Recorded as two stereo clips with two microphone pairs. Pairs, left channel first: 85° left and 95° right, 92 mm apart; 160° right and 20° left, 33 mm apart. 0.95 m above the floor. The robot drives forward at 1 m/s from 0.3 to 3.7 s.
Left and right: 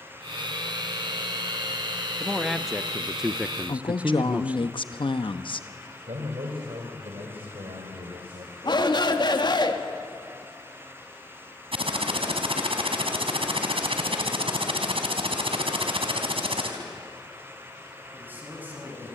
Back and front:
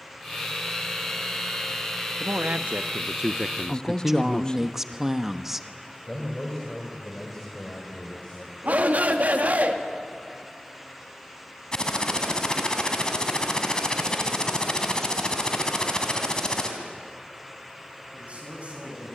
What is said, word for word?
The more abject of the two victims Uncle continued John motion. makes plans.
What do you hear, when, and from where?
2.2 s a man speaking: 5° right, 1.4 m; by 4.7 s 145° right, 0.5 m
3.7 s a woman speaking: 100° left, 1.0 m
6.1 s a man speaking: 90° right, 4 m
8.6 s a shout: 50° left, 2 m
11.7 s typing on a keyboard: 95° right, 3.5 m
18.1 s a man speaking: 30° right, 8.5 m